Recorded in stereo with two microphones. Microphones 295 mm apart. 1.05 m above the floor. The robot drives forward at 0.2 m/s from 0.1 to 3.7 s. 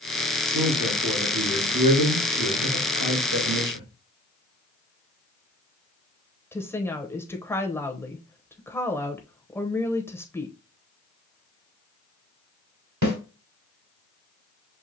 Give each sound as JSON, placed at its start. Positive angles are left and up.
{"t": 0.5, "sound": "a man speaking", "side_deg": -65, "distance_m": 1.4}
{"t": 6.5, "sound": "a woman speaking", "side_deg": 10, "distance_m": 0.6}
{"t": 13.0, "sound": "a snare drum", "side_deg": -70, "distance_m": 1.3}